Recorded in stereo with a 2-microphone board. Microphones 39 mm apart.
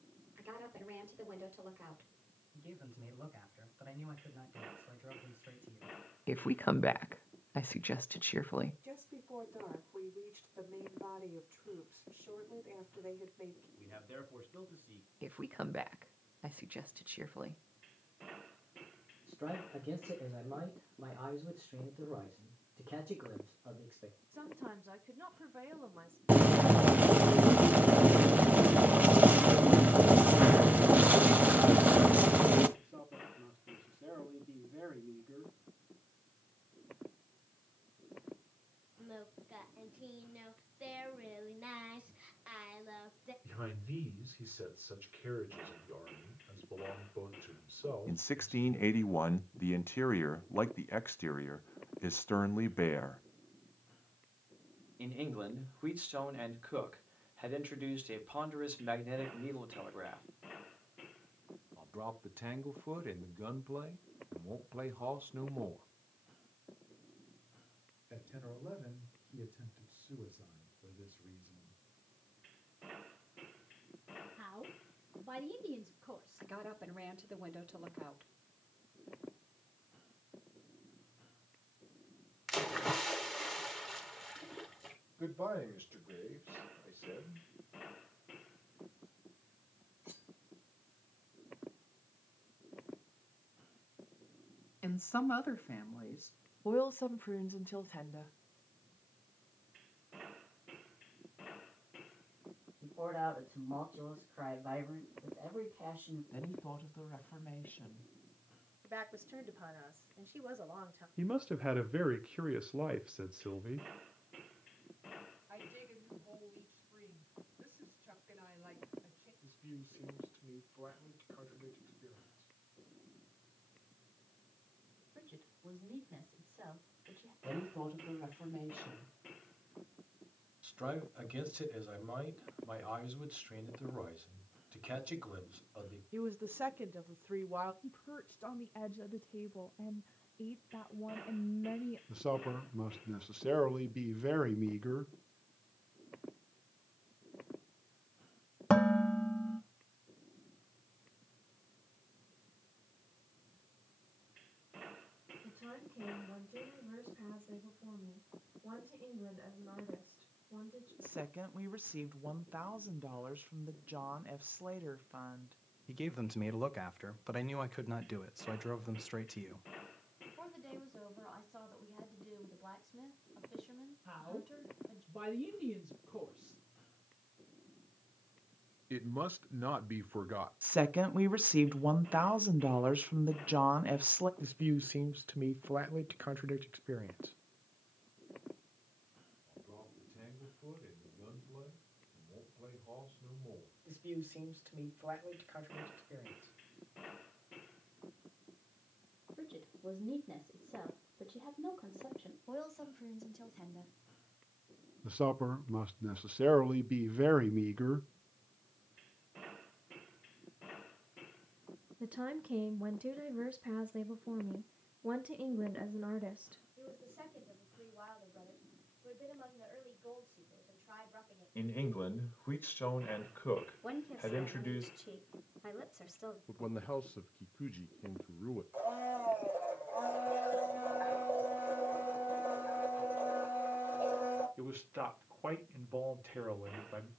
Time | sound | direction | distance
0.3 | a woman speaking | 65° right (ahead or behind) | 5.5 m
2.5 | a man speaking | 60° right (ahead or behind) | 5 m
6.3 | a woman speaking | 55° left (ahead or behind) | 0.5 m
8.8 | a woman speaking | 80° right | 6 m
13.8 | a man speaking | 60° right (ahead or behind) | 6.5 m
15.2 | a woman speaking | 45° right (ahead or behind) | 0.8 m
19.3 | a man speaking | 75° right (ahead or behind) | 2 m
24.3 | a woman speaking | 75° right (ahead or behind) | 1.6 m
26.3 | boiling | 45° right (ahead or behind) | 0.8 m
32.8 | a man speaking | 45° right (ahead or behind) | 1.9 m
39.0 | singing | 35° right (ahead or behind) | 1.5 m
43.4 | a man speaking | 70° right (ahead or behind) | 5.5 m
48.1 | a man speaking | 85° left | 0.6 m
55.0 | a man speaking | 40° right (ahead or behind) | 2 m
61.8 | a man speaking | 60° right (ahead or behind) | 1.1 m
68.1 | a man speaking | 45° right (ahead or behind) | 3.5 m
74.4 | a woman speaking | 55° right (ahead or behind) | 1.5 m
76.4 | a woman speaking | 35° right (ahead or behind) | 1.8 m
82.5 | a splash | 5° right (ahead or behind) | 2 m
85.2 | a man speaking | 75° right (ahead or behind) | 7.5 m
90.0 | cutlery clinking | 85° right | 7 m
94.8 | a woman speaking | 75° left (ahead or behind) | 1.3 m
96.7 | a woman speaking | 60° left (ahead or behind) | 0.8 m
102.8 | a man speaking | 65° right (ahead or behind) | 4.5 m
106.3 | a woman speaking | 55° left (ahead or behind) | 1.7 m
108.8 | a woman speaking | 80° right | 1.5 m
111.2 | a man speaking | 25° right (ahead or behind) | 0.6 m
115.5 | a woman speaking | 70° right (ahead or behind) | 7 m
119.4 | a man speaking | 80° right | 7.5 m
125.2 | a woman speaking | 70° right (ahead or behind) | 7 m
127.4 | a woman speaking | 70° right (ahead or behind) | 5 m
130.6 | a man speaking | 35° right (ahead or behind) | 2.5 m
136.1 | a woman speaking | 60° right (ahead or behind) | 0.7 m
137.8 | a woman speaking | 40° left (ahead or behind) | 0.5 m
142.1 | a man speaking | 15° right (ahead or behind) | 0.9 m
148.7 | dishes clattering | 25° left (ahead or behind) | 1.0 m
155.4 | a woman speaking | 65° right (ahead or behind) | 5 m
161.0 | a woman speaking | 50° right (ahead or behind) | 0.8 m
165.9 | a man speaking | 5° right (ahead or behind) | 0.8 m
170.3 | a woman speaking | 5° right (ahead or behind) | 3 m
174.1 | a woman speaking | 30° right (ahead or behind) | 2.5 m
178.9 | a man speaking | 60° right (ahead or behind) | 0.6 m
180.6 | a woman speaking | 45° right (ahead or behind) | 0.7 m
184.4 | a man speaking | 55° right (ahead or behind) | 0.5 m
189.5 | a man speaking | 75° right (ahead or behind) | 5.5 m
193.8 | a man speaking | 70° right (ahead or behind) | 4.5 m
199.4 | a woman speaking | 35° right (ahead or behind) | 3 m
202.5 | a woman speaking | 5° left (ahead or behind) | 1.5 m
205.0 | a man speaking | 35° right (ahead or behind) | 0.5 m
212.0 | a woman speaking | 40° right (ahead or behind) | 0.8 m
216.8 | a woman speaking | 90° right | 5.5 m
221.6 | a man speaking | 60° left (ahead or behind) | 1.3 m
223.8 | a woman speaking | 10° right (ahead or behind) | 1.6 m
226.5 | a man speaking | 35° left (ahead or behind) | 0.6 m
228.7 | a blender | 65° right (ahead or behind) | 7 m
234.6 | a man speaking | 75° right (ahead or behind) | 2 m